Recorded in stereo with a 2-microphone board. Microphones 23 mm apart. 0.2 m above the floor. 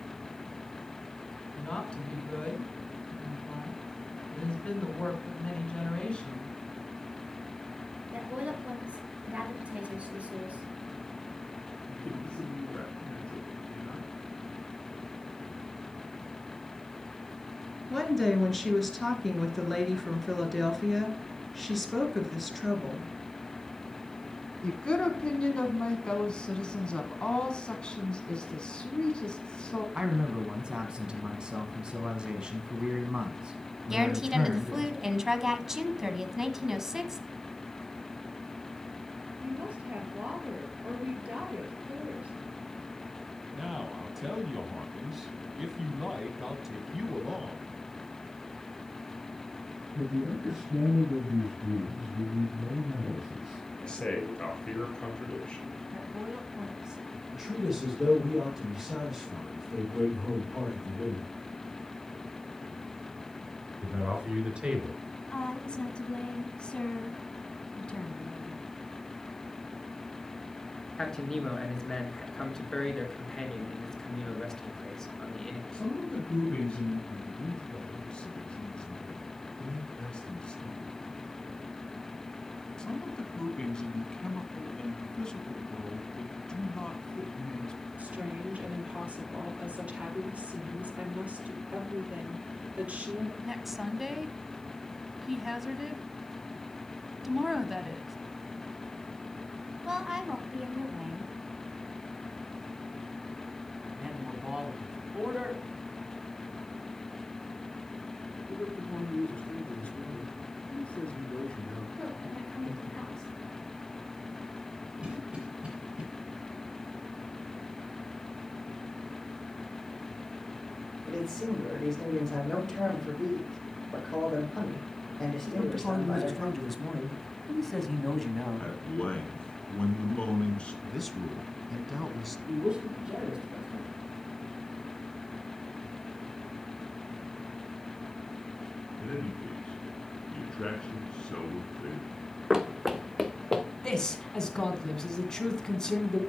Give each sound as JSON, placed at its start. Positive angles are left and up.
{"t": 1.5, "sound": "a woman speaking", "side_deg": 50, "distance_m": 3.0}
{"t": 8.1, "sound": "a woman speaking", "side_deg": -65, "distance_m": 3.5}
{"t": 11.9, "sound": "a man speaking", "side_deg": 50, "distance_m": 2.5}
{"t": 17.9, "sound": "a woman speaking", "side_deg": 5, "distance_m": 2.5}
{"t": 24.6, "sound": "a woman speaking", "side_deg": 45, "distance_m": 1.4}
{"t": 29.9, "sound": "a man speaking", "side_deg": -40, "distance_m": 1.3}
{"t": 33.9, "sound": "a woman speaking", "side_deg": -15, "distance_m": 1.2}
{"t": 39.4, "sound": "a woman speaking", "side_deg": -70, "distance_m": 3.5}
{"t": 43.5, "sound": "a man speaking", "side_deg": -10, "distance_m": 1.2}
{"t": 50.0, "sound": "a man speaking", "side_deg": -20, "distance_m": 5.0}
{"t": 53.8, "sound": "a man speaking", "side_deg": 35, "distance_m": 4.0}
{"t": 55.9, "sound": "a woman speaking", "side_deg": -30, "distance_m": 1.2}
{"t": 57.3, "sound": "a man speaking", "side_deg": 0, "distance_m": 5.5}
{"t": 63.8, "sound": "a man speaking", "side_deg": -50, "distance_m": 3.5}
{"t": 65.3, "sound": "a woman speaking", "side_deg": 45, "distance_m": 1.5}
{"t": 71.0, "sound": "a man speaking", "side_deg": 25, "distance_m": 2.5}
{"t": 75.7, "sound": "a man speaking", "side_deg": 30, "distance_m": 4.5}
{"t": 77.1, "sound": "a man speaking", "side_deg": 45, "distance_m": 2.5}
{"t": 82.8, "sound": "a man speaking", "side_deg": 35, "distance_m": 1.6}
{"t": 88.0, "sound": "a woman speaking", "side_deg": -70, "distance_m": 4.5}
{"t": 93.4, "sound": "a woman speaking", "side_deg": -5, "distance_m": 1.1}
{"t": 99.8, "sound": "a woman speaking", "side_deg": -25, "distance_m": 1.2}
{"t": 104.0, "sound": "a man speaking", "side_deg": -30, "distance_m": 1.9}
{"t": 108.5, "sound": "a man speaking", "side_deg": 65, "distance_m": 2.5}
{"t": 112.0, "sound": "a woman speaking", "side_deg": 30, "distance_m": 4.0}
{"t": 115.0, "sound": "a cough", "side_deg": -40, "distance_m": 3.5}
{"t": 121.1, "sound": "a man speaking", "side_deg": 10, "distance_m": 6.0}
{"t": 125.5, "sound": "a man speaking", "side_deg": 10, "distance_m": 1.5}
{"t": 128.6, "sound": "a man speaking", "side_deg": 50, "distance_m": 2.5}
{"t": 130.8, "sound": "a man speaking", "side_deg": 5, "distance_m": 1.4}
{"t": 132.5, "sound": "a man speaking", "side_deg": -25, "distance_m": 3.5}
{"t": 139.0, "sound": "a man speaking", "side_deg": 30, "distance_m": 2.5}
{"t": 142.5, "sound": "running footsteps", "side_deg": -25, "distance_m": 0.8}
{"t": 143.8, "sound": "a man speaking", "side_deg": 30, "distance_m": 2.0}